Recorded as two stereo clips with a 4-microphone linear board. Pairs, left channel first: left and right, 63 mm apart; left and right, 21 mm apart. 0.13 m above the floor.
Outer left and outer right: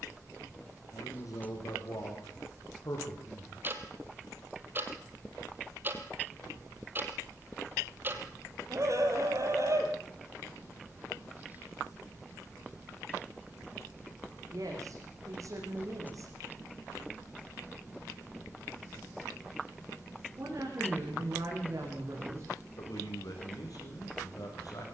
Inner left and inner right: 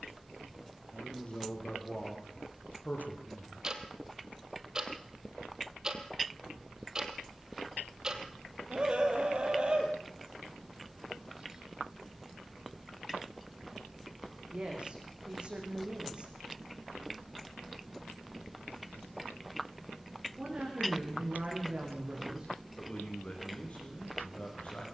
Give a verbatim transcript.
Even though that walk perfectly. Yes, he certainly is. One afternoon, riding down the road. But will you let me, sir, without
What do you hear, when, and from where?
0.9 s a man speaking: 60° left (ahead or behind), 5 m; by 3.5 s 55° left (ahead or behind), 7 m
3.6 s ticking: 35° right (ahead or behind), 2.5 m
8.7 s a scream: 55° right (ahead or behind), 5 m
14.5 s a woman speaking: 55° right (ahead or behind), 7.5 m
20.4 s a woman speaking: 50° right (ahead or behind), 8.5 m
22.8 s a man speaking: 65° left (ahead or behind), 9 m